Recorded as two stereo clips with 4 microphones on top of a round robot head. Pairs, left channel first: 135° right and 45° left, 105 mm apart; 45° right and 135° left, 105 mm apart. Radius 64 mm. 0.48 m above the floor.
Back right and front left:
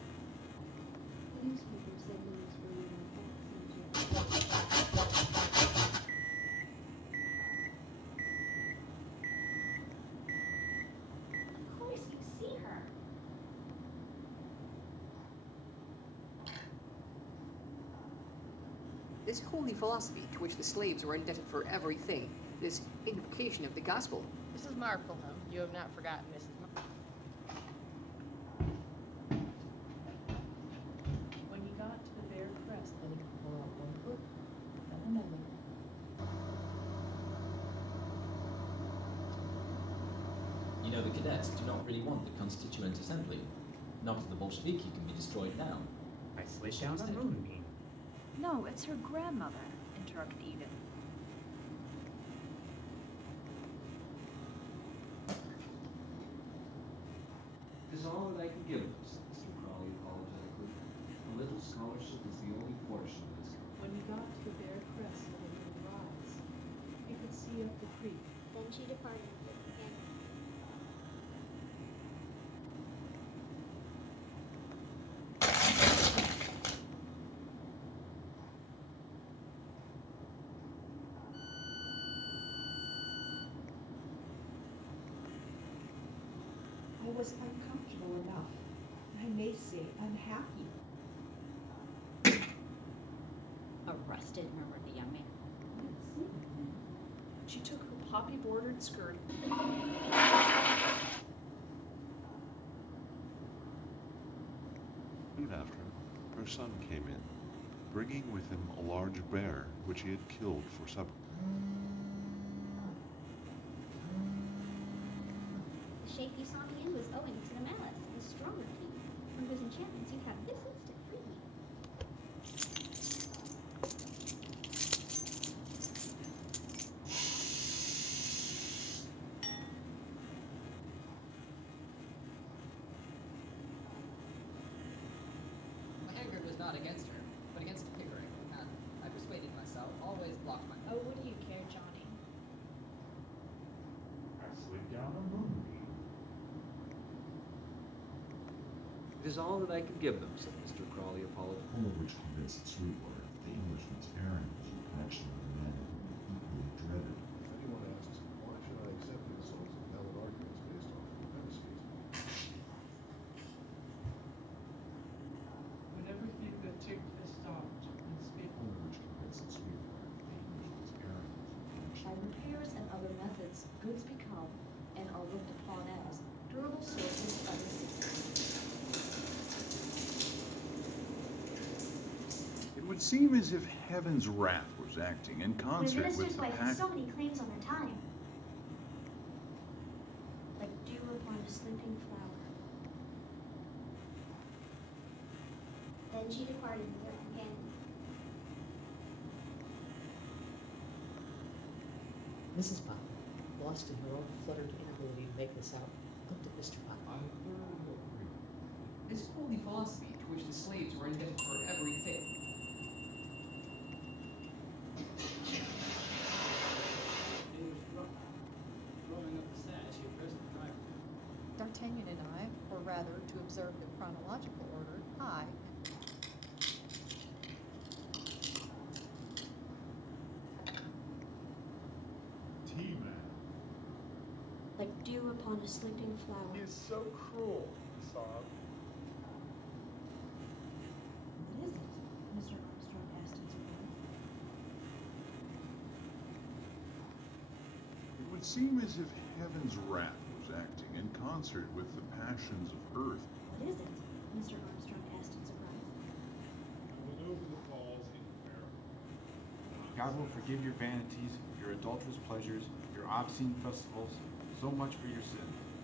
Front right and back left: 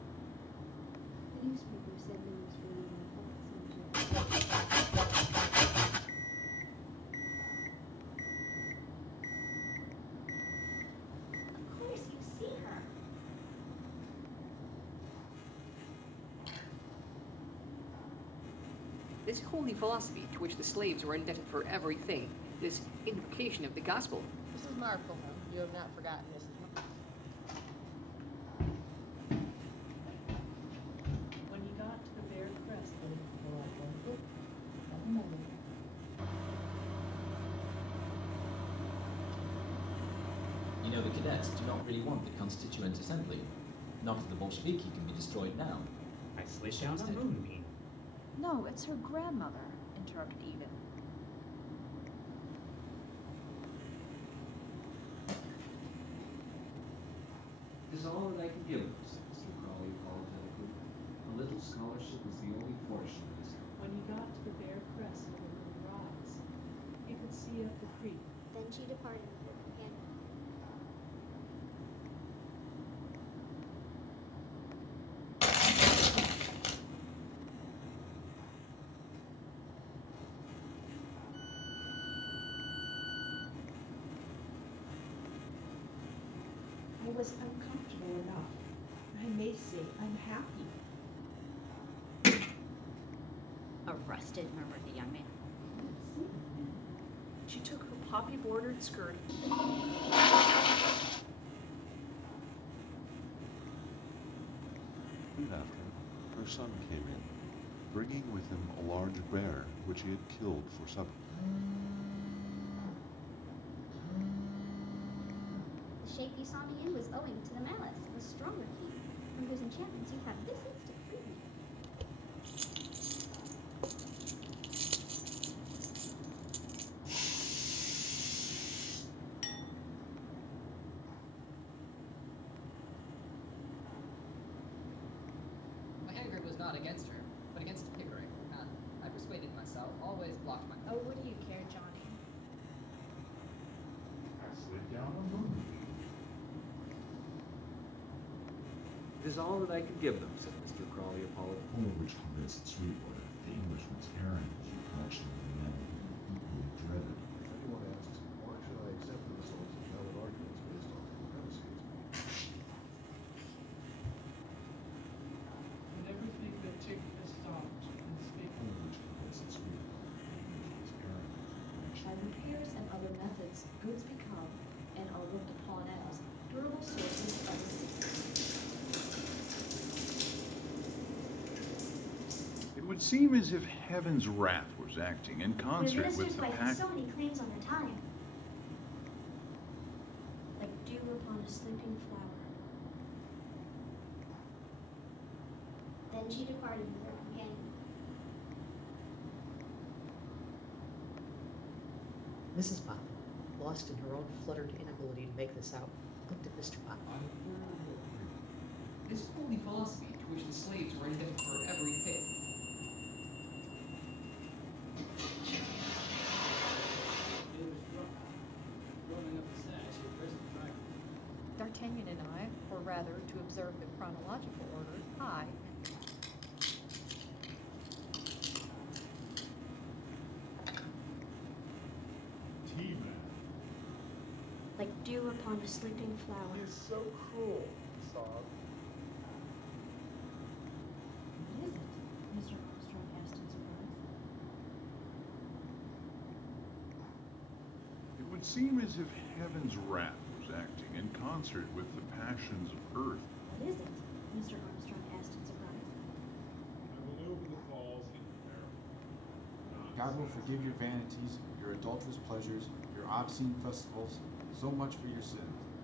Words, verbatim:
The newspaper said Louis believed in facts Of course, we see her. This holy philosophy to which the slaves were indebted for everything, this invocation of the gospel. Missus Marple, you have not forgotten Missus Marple. When he got to the bare crest of the Morocco, at a moment. You know, the cadets do not really want the Constituent Assembly. Not if the Bolsheviki can be destroyed now. Isolation Moonbeam. No, it's her grandmother, interrupted Edith. It is all that I can give, said Mister Crowley apologetically. A little scholarship is the only portion of this. When you got to the bare crest of the little rise, you could see up the creek. Then she departed with the canyon. I was uncomfortable enough. I may say unhappy. Arrested, murmured the young man. She took her poppy-bordered skirt. Soon after, her son came in, bringing with him a large bear which he had killed for supper. The shape you saw me in was owing to the malice of a stronger king, from whose enchantments you have this instant freed me. My anger was not against her, but against Pickering, and I persuaded myself always blocked my... Oh, what do you care, Johnny? I slid down a moonbeam. It is all that I could give them, said Mister Crowley apologetically. All of which convinced Sweetwater, the Englishman's errand was a production of a man whom he equally dreaded. If anyone asks, why should I accept insults and valid arguments based on premises? When everything that ticked has stopped and speak. All of which convinced Sweetwater, the Englishman's errand was a production. By repairs and other methods, goods become and are looked upon as durable sources of necessity. It would seem as if Heaven's wrath was acting in concert with the pack. So many claims on their time. Like dew upon a sleeping flower. Then she departed with her companion. Missus Poppy, lost in her own fluttered inability to make this out, looked at Mister Poppy. This holy philosophy to which the slaves were indebted for everything. D'Artagnan and I, or rather, to observe the chronological order, I and... T-Man. Like dew upon a sleeping flower. He is so cruel, he sobbed. What is it? Mister Armstrong asked in surprise. It would seem as if Heaven's wrath was acting in concert with the passions of earth. What is it? Mister Armstrong asked in surprise. I will know who falls in the peril. God will forgive your vanities, your adulterous pleasures, your obscene festivals, so much for your sins.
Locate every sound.
1.3 s a woman speaking: 10° right, 8 m
3.9 s sawing: 115° right, 1.8 m
6.1 s an alarm clock: 30° right, 1.2 m
11.5 s a woman speaking: 60° right, 5 m
16.4 s cutlery clinking: straight ahead, 3.5 m
19.3 s a man speaking: 170° right, 1.1 m
24.5 s a woman speaking: 135° left, 0.9 m
26.8 s footsteps: 25° right, 1.5 m; by 31.4 s 45° right, 4 m
31.5 s a woman speaking: 20° right, 3 m
33.0 s a woman speaking: 60° right, 2.5 m
36.2 s a microwave: 155° right, 0.8 m
40.8 s a man speaking: 85° right, 3 m
46.4 s a man speaking: 20° right, 2.0 m
48.4 s a woman speaking: 35° right, 1.0 m
55.3 s a splash: 15° right, 7.5 m
57.9 s a man speaking: 50° right, 4.5 m
63.8 s a woman speaking: 15° right, 8 m
68.5 s a woman speaking: 170° right, 1.6 m
75.4 s tearing paper: 70° right, 2.0 m
81.3 s a violin: 130° right, 2.0 m
87.0 s a woman speaking: 5° right, 4.5 m
92.2 s hammering: 70° right, 3 m
93.9 s a woman speaking: 135° right, 1.7 m
95.7 s a woman speaking: 15° right, 5.5 m
97.5 s a woman speaking: 125° right, 2 m
99.3 s a toilet flushing: 65° right, 0.6 m
105.4 s a man speaking: 50° right, 0.9 m
111.2 s a phone buzzing: straight ahead, 4.5 m
116.0 s a woman speaking: 100° right, 3 m
121.8 s keys jangling: 145° left, 0.7 m
127.0 s a hiss: 5° right, 7 m
129.4 s a clink: 55° right, 3 m
136.1 s a man speaking: 85° right, 3 m
140.9 s a woman speaking: 95° right, 3.5 m
144.4 s a man speaking: 25° right, 8.5 m
149.2 s a man speaking: 5° right, 1.0 m
151.7 s a man speaking: 15° right, 4.5 m
157.4 s a man speaking: 115° right, 2 m
162.1 s a splash: 35° right, 7.5 m
165.9 s a woman speaking: 20° right, 6 m
168.6 s a man speaking: 20° right, 4.5 m
172.0 s a woman speaking: 40° right, 5 m
176.9 s dripping: 60° right, 4 m
182.8 s a man speaking: 105° right, 0.9 m
185.8 s a woman speaking: 45° right, 6 m
190.6 s a woman speaking: 40° right, 3.5 m
196.1 s a woman speaking: 60° right, 3.5 m
202.5 s a man speaking: 125° right, 1.3 m
207.1 s a man speaking: 35° right, 2.5 m
209.1 s a man speaking: 70° right, 3.5 m
211.1 s a chime: 110° right, 3 m
215.0 s a toilet flushing: 75° right, 3 m
217.5 s a man speaking: 40° right, 4.5 m
221.6 s a woman speaking: 10° left, 1.2 m
225.8 s a crack: straight ahead, 3 m
230.6 s cutlery clinking: 100° right, 1.3 m
232.7 s a man speaking: 10° right, 5 m
234.8 s a woman speaking: 130° right, 2.0 m
236.5 s a man speaking: 175° right, 2.5 m
241.4 s a woman speaking: straight ahead, 5 m
248.2 s a man speaking: 105° right, 1.2 m
253.4 s a woman speaking: 125° right, 1.9 m
256.9 s a man speaking: 20° right, 7.5 m
260.0 s a man speaking: 160° left, 1.8 m